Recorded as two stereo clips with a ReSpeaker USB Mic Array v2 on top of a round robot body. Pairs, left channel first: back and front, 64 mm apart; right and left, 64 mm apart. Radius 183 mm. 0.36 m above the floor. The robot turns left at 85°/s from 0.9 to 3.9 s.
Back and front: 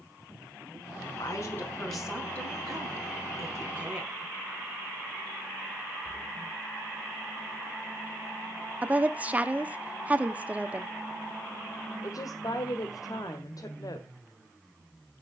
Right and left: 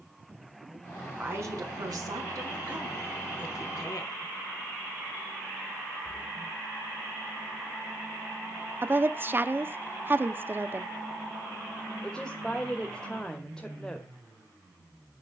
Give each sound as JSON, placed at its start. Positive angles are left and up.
{"t": 1.0, "sound": "a woman speaking", "azimuth_deg": 170, "distance_m": 6.5}
{"t": 6.0, "sound": "a splash", "azimuth_deg": -85, "distance_m": 8.0}
{"t": 8.8, "sound": "a woman speaking", "azimuth_deg": 55, "distance_m": 1.5}
{"t": 12.0, "sound": "a woman speaking", "azimuth_deg": -165, "distance_m": 2.0}